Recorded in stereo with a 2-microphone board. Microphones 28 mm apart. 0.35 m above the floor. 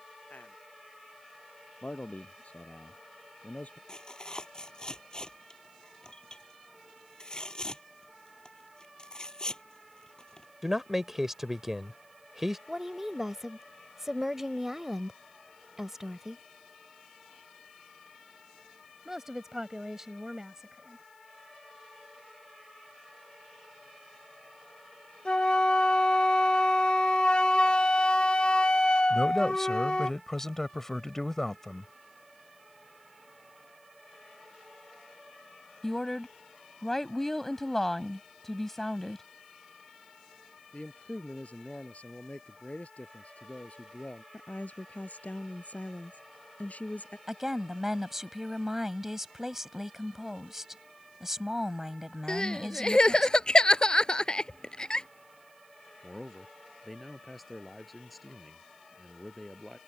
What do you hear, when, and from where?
0.3 s a man speaking: 75° left (ahead or behind)
1.8 s a man speaking: 60° left (ahead or behind)
3.9 s tearing paper: 35° left (ahead or behind)
10.6 s a man speaking: 10° right (ahead or behind)
12.7 s a woman speaking: 20° right (ahead or behind)
19.1 s a woman speaking: 20° right (ahead or behind)
25.2 s a flute: 45° left (ahead or behind)
29.1 s a man speaking: 20° left (ahead or behind)
35.8 s a woman speaking: 15° left (ahead or behind)
40.7 s a man speaking: 60° left (ahead or behind)
44.3 s a woman speaking: 70° left (ahead or behind)
47.3 s a woman speaking: 10° right (ahead or behind)
52.3 s crying: 30° left (ahead or behind)
56.0 s a man speaking: 5° left (ahead or behind)